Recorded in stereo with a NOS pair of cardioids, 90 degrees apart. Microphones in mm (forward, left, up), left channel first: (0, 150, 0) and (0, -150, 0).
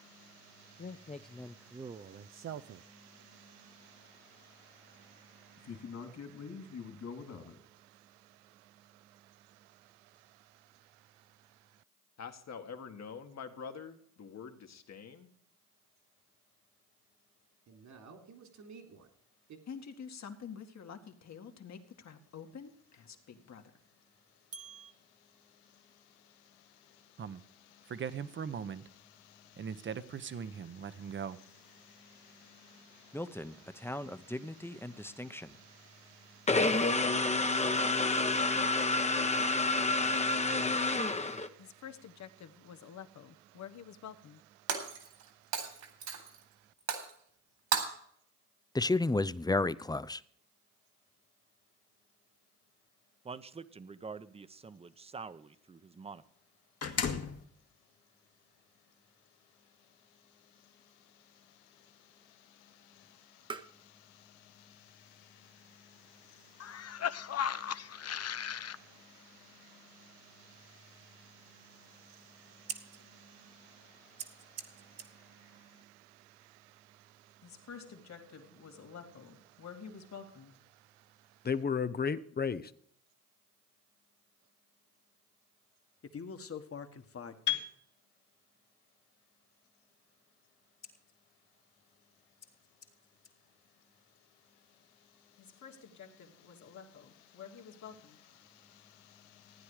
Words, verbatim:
Drink makes men cruel and selfish. If you could not get leave, you would go without it. Hast thou ever known, my brother, the word disdain? And now it was to meet one. It Can't you do something with your lucky tail to make the trap open? Asked Big Brother. Hum, forget him for a moment, and instead of pursuing him, let him go. Milton, a town of dignity and distinction. His first objective was Aleppo, where he was welcomed. The shooting was very close. Von Schlichten regarded the assemblage sourly through his monocle. His first objective was Aleppo, where he was welcomed. They were a great race. If you will so far confide... His first objective was Aleppo, where he was welcomed.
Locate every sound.
0.8 s a man speaking: 35° left, 0.8 m; by 2.9 s 60° right, 0.8 m
5.6 s a man speaking: 60° left, 3.5 m
12.2 s a man speaking: 60° left, 1.9 m
17.7 s a man speaking: 65° right, 3.5 m
19.7 s a woman speaking: 60° left, 2.0 m
24.5 s a bell: 50° right, 1.3 m
27.2 s a man speaking: 40° right, 1.0 m
33.1 s a man speaking: 5° left, 1.0 m
36.5 s a blender: 20° left, 1.0 m
41.6 s a woman speaking: 65° left, 1.1 m
44.7 s breaking glass: 70° right, 3.5 m
48.8 s a man speaking: 15° left, 0.5 m
53.2 s a man speaking: 20° right, 0.9 m
56.8 s a door slam: 55° left, 1.8 m
63.5 s tapping: 15° right, 1.0 m
66.6 s a cough: 55° left, 0.9 m
72.7 s scissors: 50° right, 1.9 m
77.4 s a woman speaking: 60° left, 3 m
81.5 s a man speaking: 30° left, 0.7 m
86.0 s a man speaking: 45° left, 1.7 m
87.5 s a piano: 70° left, 2.5 m
90.8 s scissors: 55° left, 3 m
95.4 s a woman speaking: 65° left, 2.5 m